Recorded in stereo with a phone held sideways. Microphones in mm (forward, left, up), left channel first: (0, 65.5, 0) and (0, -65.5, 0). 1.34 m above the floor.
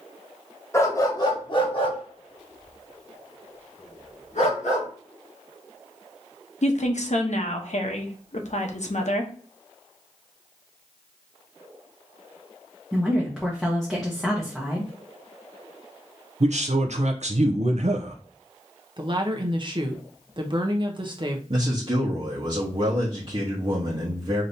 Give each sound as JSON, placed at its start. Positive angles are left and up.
{"t": 0.7, "sound": "a dog barking", "side_deg": 20, "distance_m": 1.3}
{"t": 6.6, "sound": "a woman speaking", "side_deg": 70, "distance_m": 0.9}
{"t": 12.9, "sound": "a woman speaking", "side_deg": 0, "distance_m": 1.0}
{"t": 16.4, "sound": "a man speaking", "side_deg": -65, "distance_m": 0.6}
{"t": 19.0, "sound": "a woman speaking", "side_deg": -40, "distance_m": 0.8}
{"t": 21.5, "sound": "a man speaking", "side_deg": -40, "distance_m": 1.1}